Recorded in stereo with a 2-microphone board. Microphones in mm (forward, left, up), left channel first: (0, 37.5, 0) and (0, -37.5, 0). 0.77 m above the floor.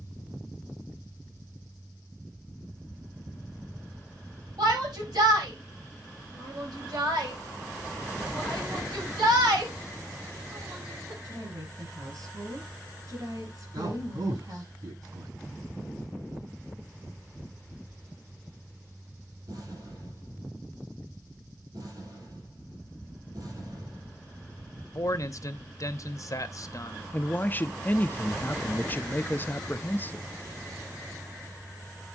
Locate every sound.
4.6 s a shout: 70° right (ahead or behind), 4.5 m
11.2 s a woman speaking: 65° right (ahead or behind), 4 m
13.7 s a man speaking: 70° right (ahead or behind), 7 m
19.5 s an explosion: 65° right (ahead or behind), 6.5 m
24.9 s a man speaking: 50° left (ahead or behind), 0.8 m
27.1 s a man speaking: 25° left (ahead or behind), 0.5 m